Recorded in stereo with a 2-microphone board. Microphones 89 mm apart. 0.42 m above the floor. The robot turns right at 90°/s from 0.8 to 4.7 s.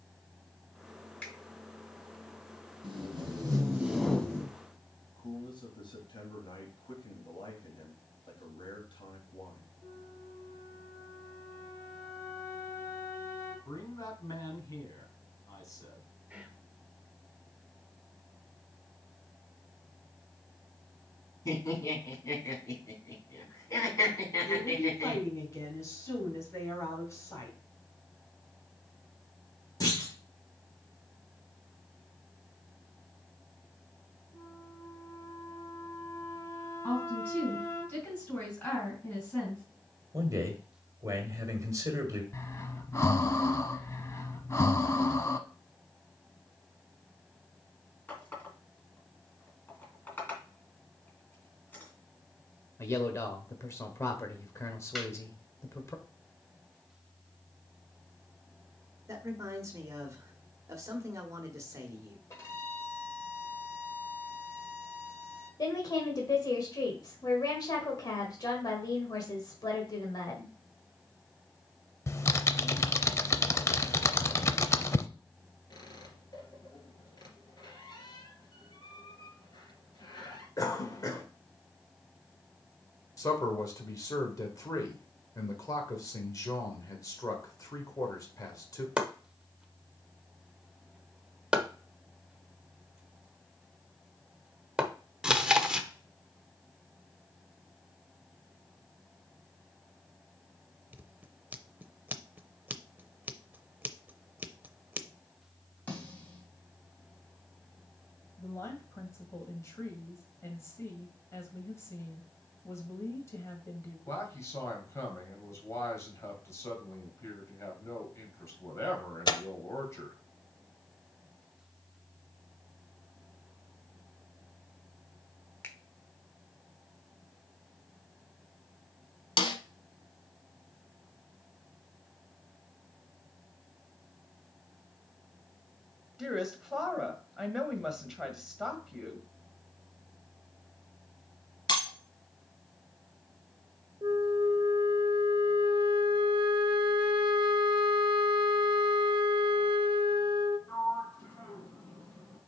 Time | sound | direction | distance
1.2 | a finger snap | 15° left (ahead or behind) | 3 m
2.8 | tape being pulled | 110° right | 2.0 m
5.0 | a man speaking | 65° left (ahead or behind) | 2.5 m
9.8 | a flute | 30° left (ahead or behind) | 2.5 m
13.7 | a man speaking | 45° left (ahead or behind) | 2.5 m
16.3 | whispering | 15° right (ahead or behind) | 1.0 m
21.4 | laughter | 35° left (ahead or behind) | 4 m
24.4 | a woman speaking | 35° left (ahead or behind) | 4 m
29.8 | a clunk | 45° left (ahead or behind) | 3 m
34.3 | a flute | 35° left (ahead or behind) | 1.4 m
36.8 | a woman speaking | 20° left (ahead or behind) | 3.5 m
40.1 | a man speaking | 40° right (ahead or behind) | 1.7 m
42.3 | breathing | 35° left (ahead or behind) | 0.7 m
48.1 | a running tap | 25° left (ahead or behind) | 3 m
52.8 | a man speaking | 35° left (ahead or behind) | 1.3 m
55.0 | laughter | centre (ahead or behind) | 2.5 m
59.1 | a man speaking | 35° right (ahead or behind) | 1.4 m
62.3 | a violin | 35° left (ahead or behind) | 1.6 m
65.6 | a woman speaking | 50° left (ahead or behind) | 1.6 m
72.1 | typing on a keyboard | 35° left (ahead or behind) | 0.5 m
75.7 | a squeak | 60° left (ahead or behind) | 2.5 m
80.6 | a cough | 40° left (ahead or behind) | 1.5 m
83.2 | a man speaking | 45° left (ahead or behind) | 1.7 m
89.0 | chopping | 15° right (ahead or behind) | 1.1 m
95.2 | chewing | 10° right (ahead or behind) | 0.8 m
100.9 | scissors | 25° right (ahead or behind) | 0.6 m
105.9 | a snare drum | 20° left (ahead or behind) | 3 m
108.4 | a woman speaking | 35° left (ahead or behind) | 2 m
114.1 | a man speaking | 35° left (ahead or behind) | 2.5 m
119.3 | tearing paper | 55° left (ahead or behind) | 0.5 m
125.6 | a finger snap | 25° left (ahead or behind) | 0.8 m
129.4 | a snare drum | 80° left | 0.7 m
136.2 | a woman speaking | 5° right (ahead or behind) | 1.7 m
141.7 | breaking glass | 60° left (ahead or behind) | 2 m
144.0 | a flute | 65° right (ahead or behind) | 0.6 m
150.7 | a sliding door | 20° left (ahead or behind) | 2.5 m